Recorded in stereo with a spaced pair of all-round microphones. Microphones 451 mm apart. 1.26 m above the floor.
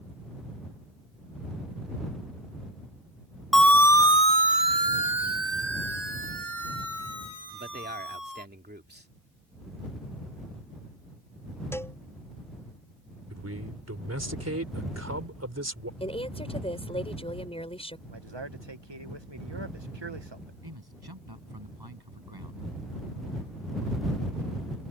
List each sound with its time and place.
3.5 s a siren: centre (ahead or behind); by 8.4 s 45° left (ahead or behind)
7.5 s a man speaking: 20° right (ahead or behind)
11.7 s a cowbell: 5° left (ahead or behind)
13.3 s a man speaking: 35° right (ahead or behind)
16.0 s a woman speaking: 15° left (ahead or behind)
18.1 s a man speaking: 65° right (ahead or behind)
20.6 s a man speaking: 55° right (ahead or behind)